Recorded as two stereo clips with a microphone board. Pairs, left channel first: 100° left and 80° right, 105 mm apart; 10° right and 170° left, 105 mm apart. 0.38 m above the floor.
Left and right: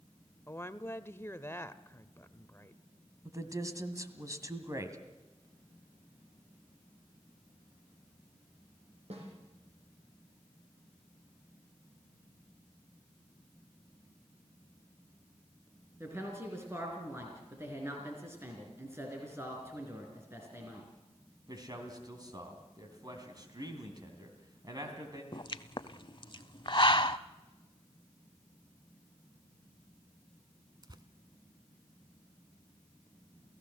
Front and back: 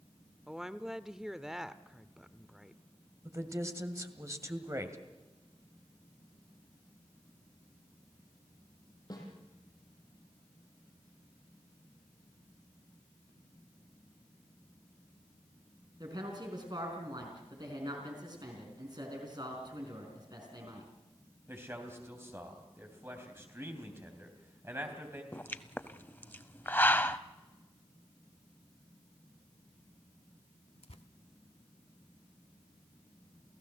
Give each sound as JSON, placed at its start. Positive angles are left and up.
{"t": 0.5, "sound": "a woman speaking", "azimuth_deg": 90, "distance_m": 0.8}
{"t": 3.2, "sound": "a woman speaking", "azimuth_deg": -135, "distance_m": 2.0}
{"t": 9.1, "sound": "a snare drum", "azimuth_deg": -60, "distance_m": 6.0}
{"t": 16.0, "sound": "a woman speaking", "azimuth_deg": -145, "distance_m": 4.0}
{"t": 21.5, "sound": "a man speaking", "azimuth_deg": -125, "distance_m": 3.0}
{"t": 25.3, "sound": "a pop", "azimuth_deg": 60, "distance_m": 0.7}
{"t": 30.8, "sound": "tearing paper", "azimuth_deg": -30, "distance_m": 1.0}